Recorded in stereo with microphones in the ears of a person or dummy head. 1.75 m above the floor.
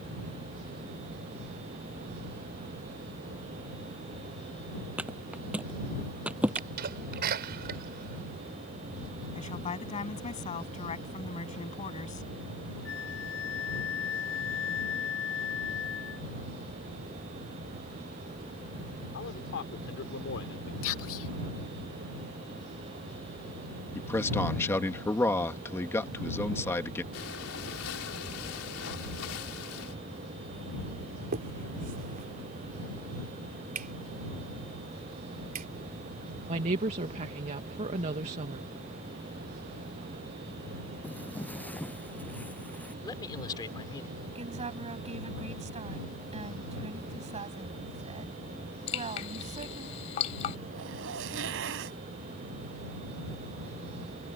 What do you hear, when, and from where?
5.0 s a thud: 10° right (ahead or behind)
6.5 s a sneeze: 55° right (ahead or behind)
9.3 s a woman speaking: 35° left (ahead or behind)
12.8 s a flute: 60° left (ahead or behind)
19.1 s a man speaking: 70° left (ahead or behind)
20.8 s whispering: 80° left
23.9 s a man speaking: 15° left (ahead or behind)
27.1 s breathing: 85° left
31.3 s a finger snap: 45° right (ahead or behind)
36.5 s a woman speaking: 40° right (ahead or behind)
41.0 s footsteps: 10° left (ahead or behind)
43.0 s a man speaking: 25° left (ahead or behind)
44.4 s a woman speaking: 30° right (ahead or behind)
48.9 s dripping: 40° left (ahead or behind)
50.7 s a zipper: 70° right (ahead or behind)